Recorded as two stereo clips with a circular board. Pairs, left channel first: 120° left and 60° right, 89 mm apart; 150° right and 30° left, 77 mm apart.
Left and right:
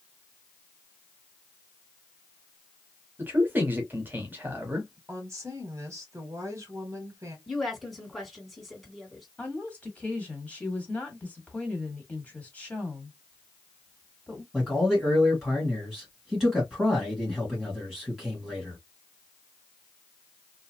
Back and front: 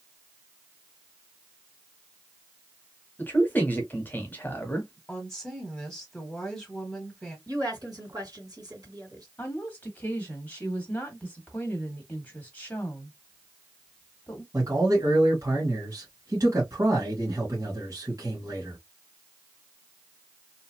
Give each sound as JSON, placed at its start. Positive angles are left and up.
{"t": 3.2, "sound": "a man speaking", "azimuth_deg": -110, "distance_m": 1.3}
{"t": 5.1, "sound": "a woman speaking", "azimuth_deg": -70, "distance_m": 1.3}
{"t": 7.5, "sound": "a woman speaking", "azimuth_deg": 30, "distance_m": 2.5}
{"t": 9.4, "sound": "a woman speaking", "azimuth_deg": 170, "distance_m": 1.5}
{"t": 14.5, "sound": "a man speaking", "azimuth_deg": 25, "distance_m": 1.6}